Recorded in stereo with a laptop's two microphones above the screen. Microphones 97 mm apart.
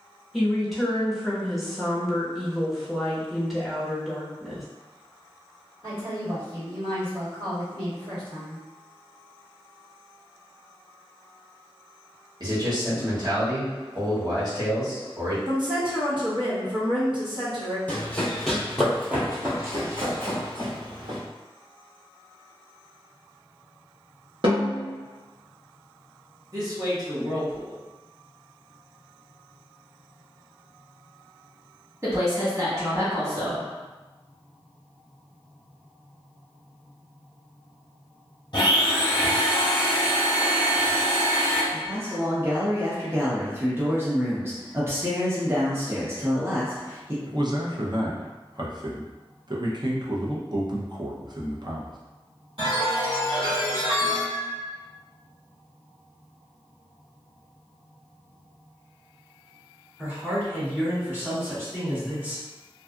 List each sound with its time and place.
0.3 s a woman speaking: centre (ahead or behind), 1.1 m
5.8 s a woman speaking: 60° right (ahead or behind), 1.6 m
12.4 s a man speaking: 40° right (ahead or behind), 1.3 m
15.5 s a woman speaking: 55° right (ahead or behind), 1.0 m
17.9 s running footsteps: 15° left (ahead or behind), 1.2 m; by 21.2 s 55° right (ahead or behind), 1.7 m
24.4 s a snare drum: 50° right (ahead or behind), 1.1 m
26.5 s a man speaking: 40° right (ahead or behind), 1.1 m
32.0 s a woman speaking: 30° right (ahead or behind), 1.3 m
38.5 s a blender: 45° left (ahead or behind), 0.8 m
41.7 s a man speaking: 25° right (ahead or behind), 0.8 m
47.2 s a man speaking: 45° right (ahead or behind), 0.6 m
52.6 s a chime: 65° right (ahead or behind), 1.7 m
54.3 s a flute: 75° right (ahead or behind), 2.0 m
60.0 s a man speaking: 20° right (ahead or behind), 1.4 m